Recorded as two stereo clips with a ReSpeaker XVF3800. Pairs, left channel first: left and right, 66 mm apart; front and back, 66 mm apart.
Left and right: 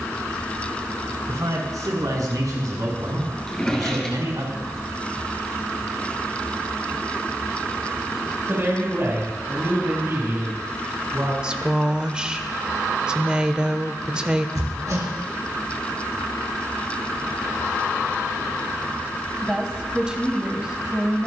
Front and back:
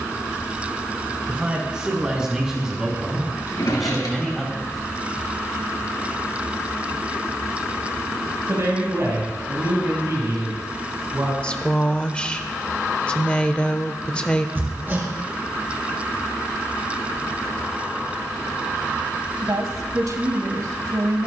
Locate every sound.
1.3 s a man speaking: 105° right, 5.5 m; by 4.5 s 80° right, 3.5 m
3.5 s a drawer: 10° left, 2.5 m
8.5 s a man speaking: 140° right, 6 m
11.4 s a woman speaking: 40° right, 0.9 m
14.6 s hammering: 120° right, 3 m
19.4 s a woman speaking: 165° right, 2 m